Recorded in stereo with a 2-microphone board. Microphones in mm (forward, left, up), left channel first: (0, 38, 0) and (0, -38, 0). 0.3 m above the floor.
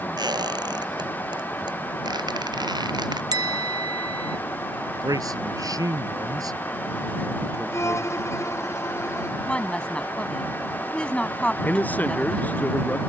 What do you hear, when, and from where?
0.2 s a squeak: 80° right
3.3 s a bell: 75° right (ahead or behind)
5.0 s a man speaking: 60° right (ahead or behind)
7.7 s a violin: 40° left (ahead or behind)
9.4 s a woman speaking: 15° left (ahead or behind)
11.7 s a man speaking: 25° left (ahead or behind)